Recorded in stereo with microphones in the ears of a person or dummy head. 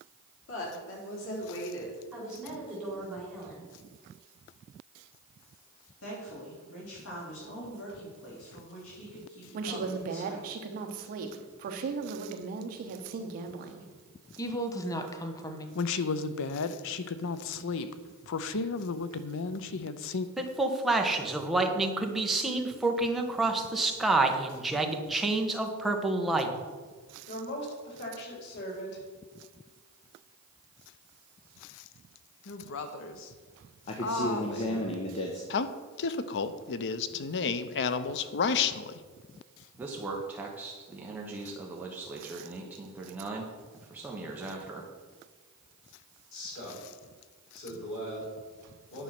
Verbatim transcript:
But Mademoiselle waited. I was met at the door by Ellen. Thankfully, Rich found his own working place from which he could keep... When she was in bed, she could not sleep, for fear of the wicked men she had seen gambling. Evil does not come from me. When she was in bed, she could not sleep, for fear of the wicked men she had seen. Fitful flashes of lightning could be seen forking across the sky in jagged chains of purple light. Your most affectionate servant. Your brothers. I could see them examining the dead. How difficult it is to name animals rationally. This work taxed the energies of the legislature in eighteen thirty-nine and for some years after. Stop, said the lad.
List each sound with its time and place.
0.5 s a woman speaking: 75° left (ahead or behind), 3.5 m
2.1 s a woman speaking: 5° right (ahead or behind), 4 m
6.0 s a woman speaking: 85° left, 3.5 m
9.5 s a woman speaking: 45° right (ahead or behind), 0.9 m
14.4 s a woman speaking: 20° left (ahead or behind), 1.2 m
15.8 s a woman speaking: 75° left (ahead or behind), 0.6 m
20.4 s a man speaking: centre (ahead or behind), 1.3 m
27.3 s a woman speaking: 60° left (ahead or behind), 3.5 m
32.5 s a woman speaking: 75° left (ahead or behind), 1.0 m
33.9 s a man speaking: 35° left (ahead or behind), 0.9 m
35.5 s a man speaking: 60° left (ahead or behind), 0.7 m
39.8 s a man speaking: 5° right (ahead or behind), 1.0 m
46.3 s a man speaking: 75° left (ahead or behind), 5.5 m